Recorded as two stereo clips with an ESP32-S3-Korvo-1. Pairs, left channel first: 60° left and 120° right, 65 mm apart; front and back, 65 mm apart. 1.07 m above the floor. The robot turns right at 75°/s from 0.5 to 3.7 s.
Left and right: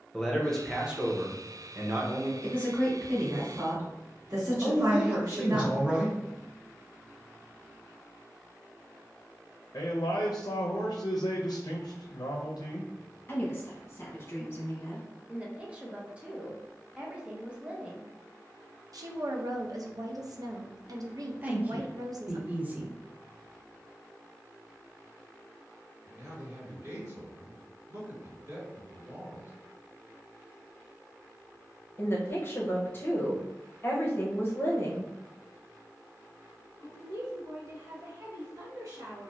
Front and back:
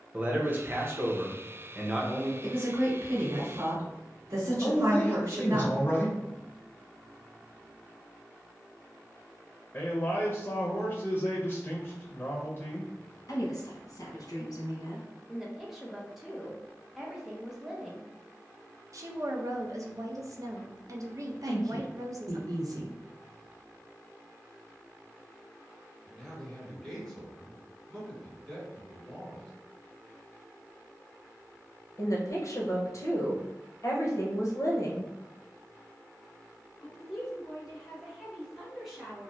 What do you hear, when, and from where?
0.1 s a man speaking: 140° left, 0.7 m; by 2.3 s 85° right, 0.7 m
2.4 s a woman speaking: 110° left, 1.3 m; by 5.6 s 155° right, 1.3 m
4.6 s a man speaking: 50° right, 1.0 m
9.7 s a man speaking: 50° left, 0.6 m
13.3 s a woman speaking: 10° left, 1.1 m
15.3 s a woman speaking: 105° right, 0.7 m
18.9 s a woman speaking: 145° right, 0.6 m
21.4 s a woman speaking: 175° left, 0.7 m
26.1 s a man speaking: 80° right, 2.0 m
32.0 s a woman speaking: 15° left, 0.8 m
36.8 s a woman speaking: 90° right, 1.4 m